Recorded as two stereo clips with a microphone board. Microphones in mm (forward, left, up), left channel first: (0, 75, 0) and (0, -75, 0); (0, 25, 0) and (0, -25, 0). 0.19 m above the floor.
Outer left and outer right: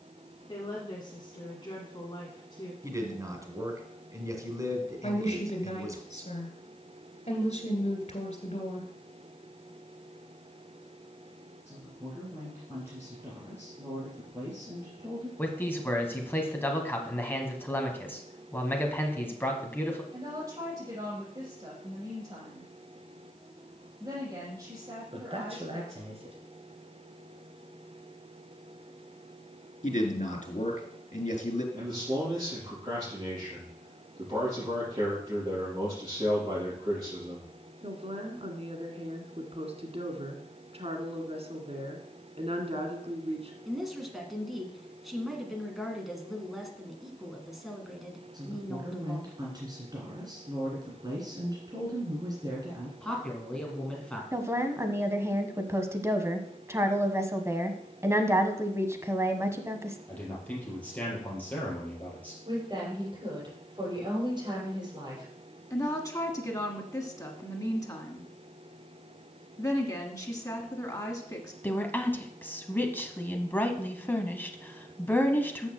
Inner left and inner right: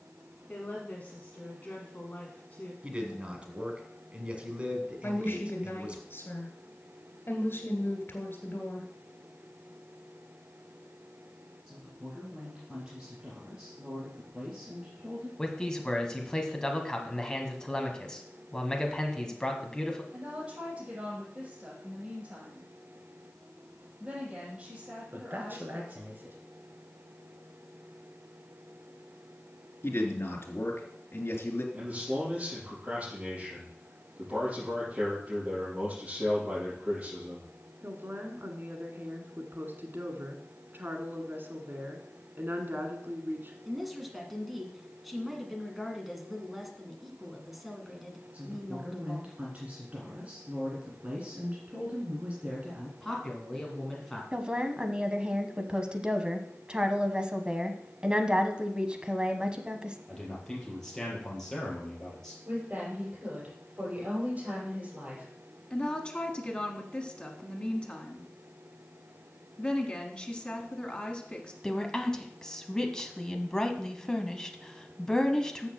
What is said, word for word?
They led their sister a dreadful life, too. He did not work, and yet he lived and I wish you did not, was... sir. And Lucian moved towards the door. So the porter went unto Sardaris, lord of the place, and told him... With these words he placed the double cup in the hands of Telemachus, while Megapenthes brought the beautiful... And I'll try to get on with this stuff in the meantime. Then again, she sat with her eyes... But that's your accent, is it? He did not work, and yet he lived... And the slowness and procrastination, the parts of our character that are most assailed by their criticism. Chauvelin, on the other hand, would post to Dover, charter a vessel there, and undoubtedly reach... In this respect, indeed, she might have been regarded as little less than the equal of the celebrated so Ninon de went unto Sardaris, lord of the place, and told him who was there to act popularly a woman found. Chauvelin, on the other hand, would post to Dover, charter a vessel there, and undoubtedly reach Calais much about this. I did not think you would stand upon ceremony about us. With them he could, for the only time in his life. And I'll try to get on with this stuff in the meantime. Then again, she sat with her eyes fixed. There were attics, richly and brightly furnished, burnished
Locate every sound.
0.5 s a woman speaking: 30° left (ahead or behind), 1.4 m
2.8 s a man speaking: 25° right (ahead or behind), 1.9 m
5.0 s a woman speaking: 50° left (ahead or behind), 2.5 m
11.7 s a woman speaking: 15° right (ahead or behind), 3.5 m
15.4 s a man speaking: 15° left (ahead or behind), 1.5 m
20.1 s a woman speaking: 25° right (ahead or behind), 6 m
25.1 s a man speaking: 40° right (ahead or behind), 3.5 m
29.8 s a man speaking: 60° left (ahead or behind), 2.5 m
31.7 s a man speaking: 25° right (ahead or behind), 5.5 m
37.8 s a woman speaking: 45° right (ahead or behind), 1.8 m
43.6 s a woman speaking: centre (ahead or behind), 1.8 m
48.3 s a woman speaking: 25° right (ahead or behind), 2.5 m
53.0 s a man speaking: 5° left (ahead or behind), 2 m
54.3 s a woman speaking: 20° right (ahead or behind), 1.0 m
60.1 s a man speaking: 10° left (ahead or behind), 4 m
62.5 s a woman speaking: 30° right (ahead or behind), 6 m
65.7 s a woman speaking: 25° left (ahead or behind), 1.5 m
71.6 s a woman speaking: 15° left (ahead or behind), 1.1 m